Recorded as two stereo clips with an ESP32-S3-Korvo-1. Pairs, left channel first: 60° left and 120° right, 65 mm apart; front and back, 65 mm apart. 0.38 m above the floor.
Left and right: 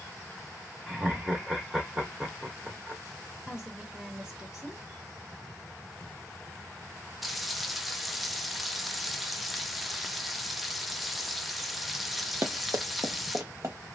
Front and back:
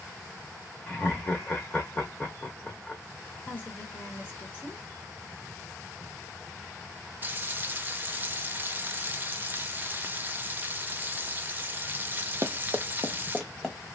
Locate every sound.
0.9 s laughter: 60° right, 1.2 m
3.5 s a woman speaking: 45° right, 1.8 m
7.2 s frying: 150° left, 0.6 m
12.4 s running footsteps: 165° right, 0.5 m; by 13.8 s 85° right, 1.5 m